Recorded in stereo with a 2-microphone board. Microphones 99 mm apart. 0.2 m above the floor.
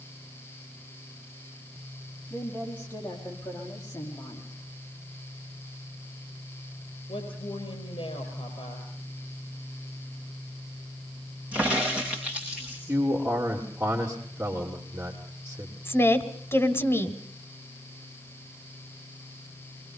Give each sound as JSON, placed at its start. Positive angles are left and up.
{"t": 2.3, "sound": "a woman speaking", "side_deg": 20, "distance_m": 7.5}
{"t": 7.1, "sound": "a woman speaking", "side_deg": 55, "distance_m": 5.0}
{"t": 11.5, "sound": "a crack", "side_deg": -10, "distance_m": 7.5}
{"t": 12.9, "sound": "a man speaking", "side_deg": -25, "distance_m": 6.0}
{"t": 15.8, "sound": "a woman speaking", "side_deg": 25, "distance_m": 1.6}